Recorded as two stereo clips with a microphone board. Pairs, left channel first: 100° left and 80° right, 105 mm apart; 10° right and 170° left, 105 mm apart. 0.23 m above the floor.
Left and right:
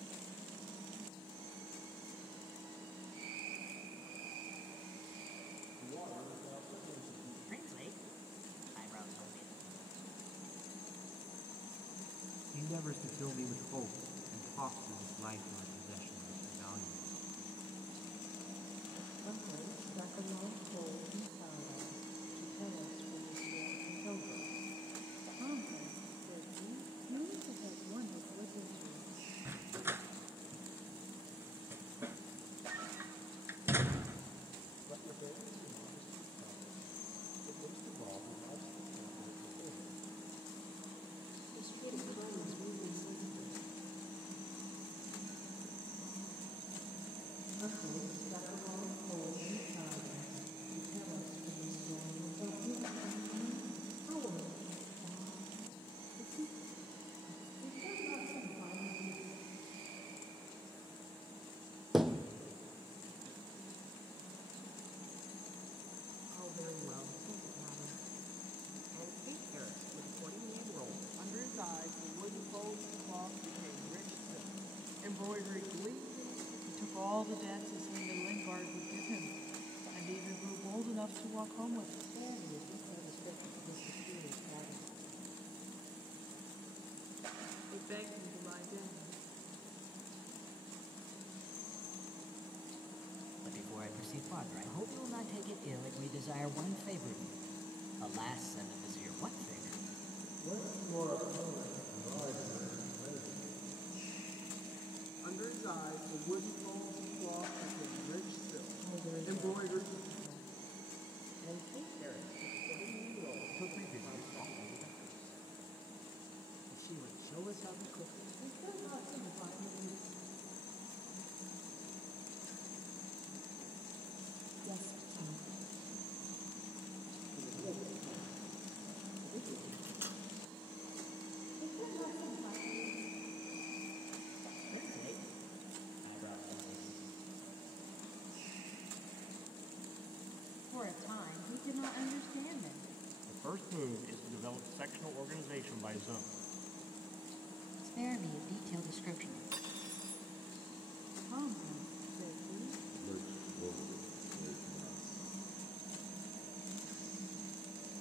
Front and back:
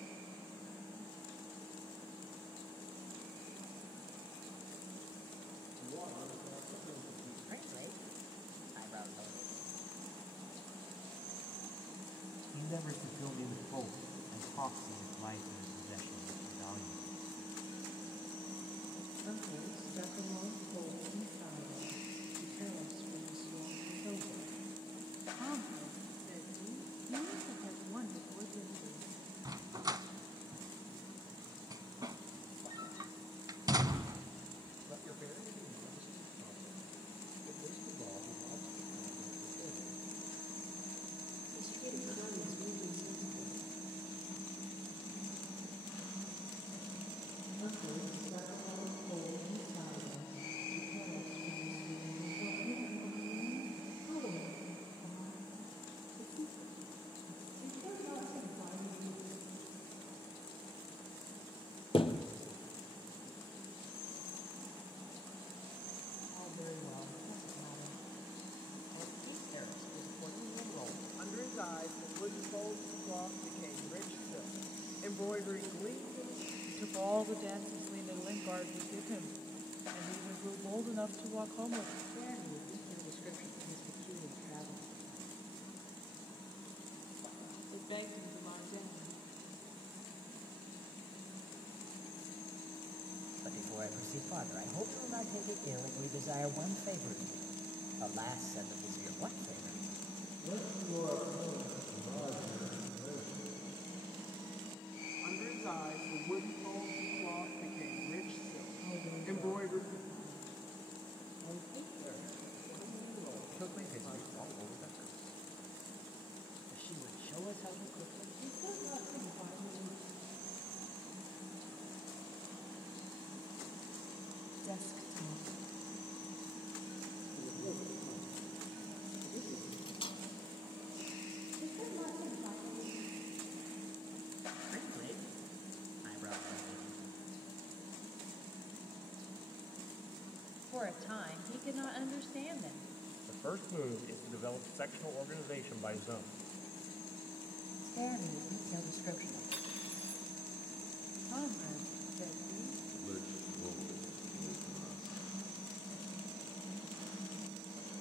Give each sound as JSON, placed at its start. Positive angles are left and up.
{"t": 5.8, "sound": "a man speaking", "azimuth_deg": 105, "distance_m": 6.0}
{"t": 7.5, "sound": "a man speaking", "azimuth_deg": -170, "distance_m": 1.7}
{"t": 12.5, "sound": "a man speaking", "azimuth_deg": 40, "distance_m": 1.6}
{"t": 19.2, "sound": "a woman speaking", "azimuth_deg": 85, "distance_m": 4.5}
{"t": 25.4, "sound": "a woman speaking", "azimuth_deg": -110, "distance_m": 2.0}
{"t": 29.4, "sound": "a dog barking", "azimuth_deg": -140, "distance_m": 0.6}
{"t": 34.9, "sound": "a man speaking", "azimuth_deg": 95, "distance_m": 4.5}
{"t": 41.5, "sound": "a woman speaking", "azimuth_deg": 135, "distance_m": 5.5}
{"t": 47.6, "sound": "a woman speaking", "azimuth_deg": 50, "distance_m": 7.5}
{"t": 52.6, "sound": "a woman speaking", "azimuth_deg": 30, "distance_m": 5.0}
{"t": 57.6, "sound": "a woman speaking", "azimuth_deg": 65, "distance_m": 9.0}
{"t": 61.9, "sound": "a thud", "azimuth_deg": 10, "distance_m": 1.1}
{"t": 66.3, "sound": "a woman speaking", "azimuth_deg": -30, "distance_m": 1.9}
{"t": 71.2, "sound": "a woman speaking", "azimuth_deg": -60, "distance_m": 1.3}
{"t": 76.7, "sound": "a woman speaking", "azimuth_deg": -145, "distance_m": 1.0}
{"t": 82.0, "sound": "a woman speaking", "azimuth_deg": 65, "distance_m": 3.5}
{"t": 87.7, "sound": "a woman speaking", "azimuth_deg": -15, "distance_m": 2.0}
{"t": 93.5, "sound": "a man speaking", "azimuth_deg": -170, "distance_m": 1.6}
{"t": 100.4, "sound": "a man speaking", "azimuth_deg": 50, "distance_m": 6.5}
{"t": 105.2, "sound": "a woman speaking", "azimuth_deg": 65, "distance_m": 2.5}
{"t": 108.8, "sound": "a woman speaking", "azimuth_deg": 25, "distance_m": 2.5}
{"t": 113.5, "sound": "a man speaking", "azimuth_deg": 55, "distance_m": 1.0}
{"t": 116.7, "sound": "a man speaking", "azimuth_deg": 60, "distance_m": 1.4}
{"t": 118.4, "sound": "a woman speaking", "azimuth_deg": 65, "distance_m": 6.5}
{"t": 124.6, "sound": "a woman speaking", "azimuth_deg": -80, "distance_m": 1.8}
{"t": 127.3, "sound": "a man speaking", "azimuth_deg": 10, "distance_m": 5.0}
{"t": 129.7, "sound": "cutlery clinking", "azimuth_deg": -15, "distance_m": 1.3}
{"t": 131.6, "sound": "a woman speaking", "azimuth_deg": 105, "distance_m": 8.0}
{"t": 134.7, "sound": "a man speaking", "azimuth_deg": 95, "distance_m": 4.0}
{"t": 140.7, "sound": "a woman speaking", "azimuth_deg": 80, "distance_m": 1.1}
{"t": 143.3, "sound": "a man speaking", "azimuth_deg": -30, "distance_m": 1.0}
{"t": 147.8, "sound": "a woman speaking", "azimuth_deg": 15, "distance_m": 1.5}
{"t": 149.5, "sound": "cutlery clinking", "azimuth_deg": -15, "distance_m": 3.0}
{"t": 151.3, "sound": "a woman speaking", "azimuth_deg": -80, "distance_m": 1.4}
{"t": 152.9, "sound": "a man speaking", "azimuth_deg": 75, "distance_m": 3.0}